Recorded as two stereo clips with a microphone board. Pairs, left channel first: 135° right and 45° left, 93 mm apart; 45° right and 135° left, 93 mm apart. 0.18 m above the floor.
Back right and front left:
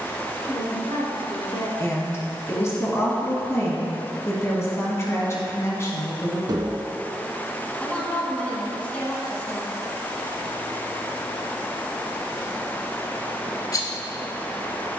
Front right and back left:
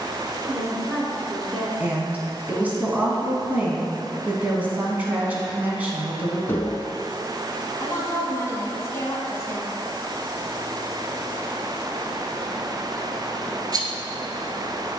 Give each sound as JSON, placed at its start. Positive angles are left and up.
{"t": 0.5, "sound": "a woman speaking", "azimuth_deg": -130, "distance_m": 1.7}
{"t": 1.8, "sound": "a woman speaking", "azimuth_deg": -165, "distance_m": 1.4}
{"t": 6.5, "sound": "tapping", "azimuth_deg": 15, "distance_m": 0.5}
{"t": 7.8, "sound": "a woman speaking", "azimuth_deg": -70, "distance_m": 1.6}
{"t": 13.7, "sound": "a rattle", "azimuth_deg": 175, "distance_m": 0.8}